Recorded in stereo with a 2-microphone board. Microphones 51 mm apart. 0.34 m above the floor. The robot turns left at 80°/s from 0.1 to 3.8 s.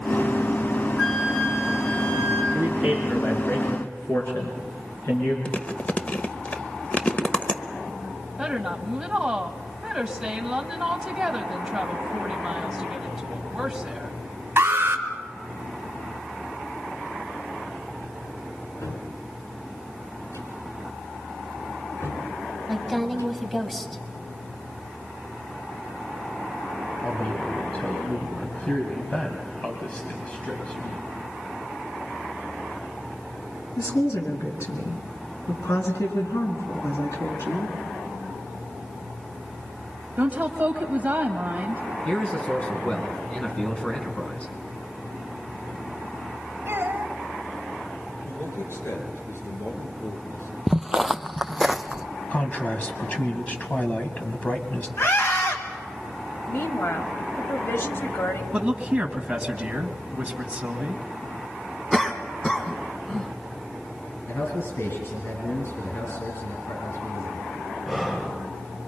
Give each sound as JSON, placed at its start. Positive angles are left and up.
{"t": 1.0, "sound": "a flute", "azimuth_deg": 5, "distance_m": 6.0}
{"t": 2.5, "sound": "a man speaking", "side_deg": -45, "distance_m": 5.0}
{"t": 5.5, "sound": "chewing", "side_deg": 30, "distance_m": 1.2}
{"t": 8.4, "sound": "a woman speaking", "side_deg": -10, "distance_m": 2.5}
{"t": 14.6, "sound": "an alarm", "side_deg": -50, "distance_m": 2.0}
{"t": 18.8, "sound": "a cupboard door", "side_deg": 70, "distance_m": 4.5}
{"t": 22.7, "sound": "a woman speaking", "side_deg": 5, "distance_m": 2.5}
{"t": 27.0, "sound": "a man speaking", "side_deg": 30, "distance_m": 2.5}
{"t": 33.8, "sound": "a woman speaking", "side_deg": 75, "distance_m": 4.5}
{"t": 40.2, "sound": "a woman speaking", "side_deg": -35, "distance_m": 1.7}
{"t": 42.0, "sound": "a man speaking", "side_deg": 20, "distance_m": 4.0}
{"t": 46.7, "sound": "a child speaking", "side_deg": -50, "distance_m": 1.3}
{"t": 48.2, "sound": "a man speaking", "side_deg": 55, "distance_m": 6.5}
{"t": 50.7, "sound": "footsteps", "side_deg": -10, "distance_m": 0.5}
{"t": 52.3, "sound": "a man speaking", "side_deg": 35, "distance_m": 2.0}
{"t": 55.0, "sound": "a scream", "side_deg": 55, "distance_m": 2.0}
{"t": 56.5, "sound": "a woman speaking", "side_deg": 50, "distance_m": 2.0}
{"t": 58.5, "sound": "a man speaking", "side_deg": -15, "distance_m": 2.0}
{"t": 61.9, "sound": "a cough", "side_deg": 10, "distance_m": 3.5}
{"t": 64.3, "sound": "a man speaking", "side_deg": 50, "distance_m": 3.5}
{"t": 67.9, "sound": "breathing", "side_deg": 10, "distance_m": 7.0}